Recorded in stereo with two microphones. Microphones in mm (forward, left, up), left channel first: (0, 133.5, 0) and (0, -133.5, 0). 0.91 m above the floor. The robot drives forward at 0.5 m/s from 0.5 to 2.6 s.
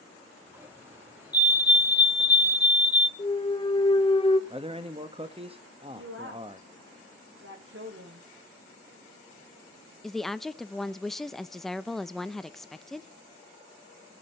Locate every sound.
1.3 s a fire alarm: 15° left (ahead or behind), 1.4 m
3.2 s a clunk: 20° left (ahead or behind), 0.9 m
4.5 s a man speaking: 20° right (ahead or behind), 0.8 m
6.0 s a woman speaking: 55° right (ahead or behind), 2.5 m
10.0 s a woman speaking: centre (ahead or behind), 0.6 m